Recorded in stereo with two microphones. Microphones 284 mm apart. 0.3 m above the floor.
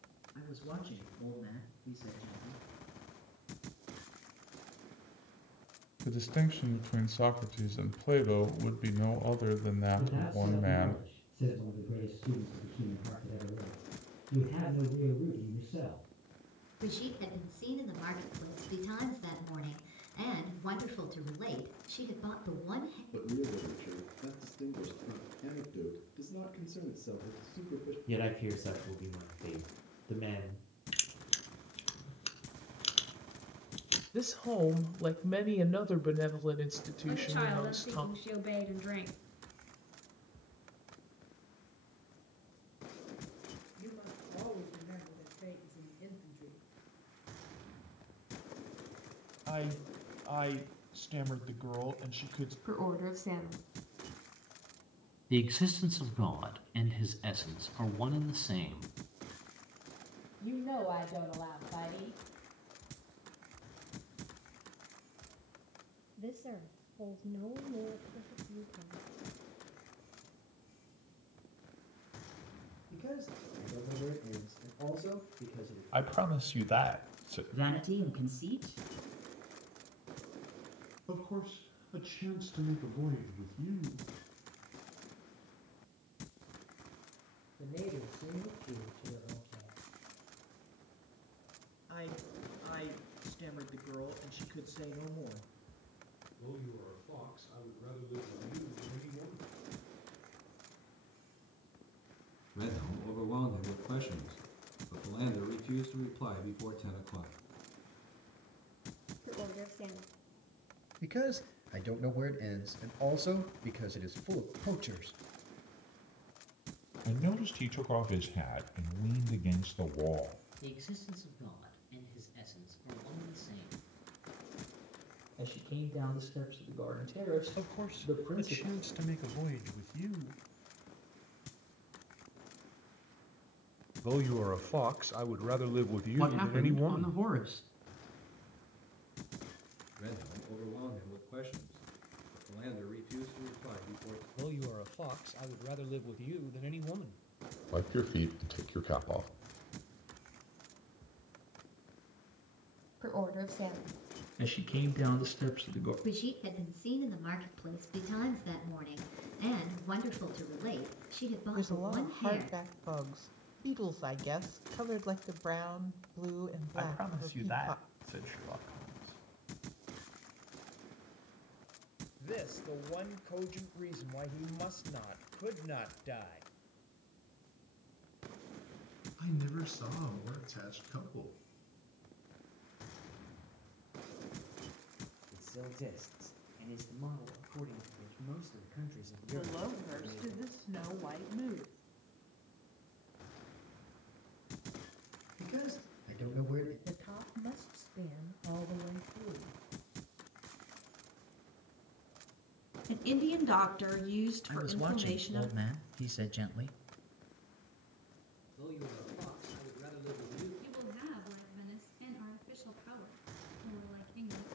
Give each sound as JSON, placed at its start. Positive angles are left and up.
{"t": 0.3, "sound": "a man speaking", "side_deg": 65, "distance_m": 3.5}
{"t": 6.0, "sound": "a man speaking", "side_deg": 35, "distance_m": 1.2}
{"t": 10.0, "sound": "a man speaking", "side_deg": 55, "distance_m": 7.0}
{"t": 16.8, "sound": "a woman speaking", "side_deg": 65, "distance_m": 4.5}
{"t": 23.1, "sound": "a man speaking", "side_deg": 40, "distance_m": 8.0}
{"t": 28.1, "sound": "a man speaking", "side_deg": 20, "distance_m": 7.5}
{"t": 30.9, "sound": "crushing", "side_deg": 20, "distance_m": 0.8}
{"t": 34.1, "sound": "a woman speaking", "side_deg": 0, "distance_m": 1.4}
{"t": 37.1, "sound": "a woman speaking", "side_deg": 40, "distance_m": 2.5}
{"t": 43.8, "sound": "a woman speaking", "side_deg": 40, "distance_m": 5.0}
{"t": 49.5, "sound": "a man speaking", "side_deg": -20, "distance_m": 2.0}
{"t": 52.6, "sound": "a woman speaking", "side_deg": -10, "distance_m": 2.5}
{"t": 55.3, "sound": "a man speaking", "side_deg": -5, "distance_m": 2.5}
{"t": 60.4, "sound": "a woman speaking", "side_deg": 10, "distance_m": 2.5}
{"t": 66.2, "sound": "a woman speaking", "side_deg": -25, "distance_m": 1.1}
{"t": 72.9, "sound": "a man speaking", "side_deg": 25, "distance_m": 9.5}
{"t": 75.9, "sound": "a man speaking", "side_deg": -20, "distance_m": 1.5}
{"t": 77.5, "sound": "a man speaking", "side_deg": -75, "distance_m": 5.0}
{"t": 81.1, "sound": "a man speaking", "side_deg": -15, "distance_m": 4.5}
{"t": 87.6, "sound": "a man speaking", "side_deg": 35, "distance_m": 5.0}
{"t": 91.9, "sound": "a man speaking", "side_deg": 45, "distance_m": 2.5}
{"t": 96.4, "sound": "a man speaking", "side_deg": 45, "distance_m": 9.5}
{"t": 102.5, "sound": "a man speaking", "side_deg": 15, "distance_m": 3.0}
{"t": 109.2, "sound": "a woman speaking", "side_deg": -20, "distance_m": 2.5}
{"t": 111.0, "sound": "a man speaking", "side_deg": -35, "distance_m": 1.5}
{"t": 117.0, "sound": "a man speaking", "side_deg": 25, "distance_m": 1.4}
{"t": 120.6, "sound": "a man speaking", "side_deg": 45, "distance_m": 6.0}
{"t": 125.4, "sound": "a man speaking", "side_deg": -15, "distance_m": 7.5}
{"t": 127.6, "sound": "a man speaking", "side_deg": 35, "distance_m": 1.3}
{"t": 134.0, "sound": "a man speaking", "side_deg": -10, "distance_m": 0.9}
{"t": 136.2, "sound": "a man speaking", "side_deg": -5, "distance_m": 2.5}
{"t": 140.0, "sound": "a man speaking", "side_deg": 5, "distance_m": 5.5}
{"t": 144.4, "sound": "a man speaking", "side_deg": 25, "distance_m": 0.9}
{"t": 147.7, "sound": "a man speaking", "side_deg": 15, "distance_m": 1.0}
{"t": 153.0, "sound": "a woman speaking", "side_deg": -15, "distance_m": 1.8}
{"t": 154.4, "sound": "a man speaking", "side_deg": 45, "distance_m": 2.0}
{"t": 156.0, "sound": "a woman speaking", "side_deg": 55, "distance_m": 4.5}
{"t": 161.6, "sound": "a woman speaking", "side_deg": -15, "distance_m": 0.9}
{"t": 166.8, "sound": "a man speaking", "side_deg": -10, "distance_m": 1.8}
{"t": 172.2, "sound": "a woman speaking", "side_deg": 30, "distance_m": 1.0}
{"t": 179.2, "sound": "a man speaking", "side_deg": 50, "distance_m": 3.5}
{"t": 185.3, "sound": "a man speaking", "side_deg": -10, "distance_m": 6.0}
{"t": 189.3, "sound": "a woman speaking", "side_deg": -5, "distance_m": 2.5}
{"t": 195.4, "sound": "a man speaking", "side_deg": -80, "distance_m": 4.5}
{"t": 196.8, "sound": "a woman speaking", "side_deg": -40, "distance_m": 1.4}
{"t": 202.9, "sound": "a woman speaking", "side_deg": 65, "distance_m": 1.9}
{"t": 204.5, "sound": "a man speaking", "side_deg": -50, "distance_m": 1.4}
{"t": 208.6, "sound": "a man speaking", "side_deg": 60, "distance_m": 5.0}
{"t": 210.6, "sound": "a woman speaking", "side_deg": -60, "distance_m": 5.0}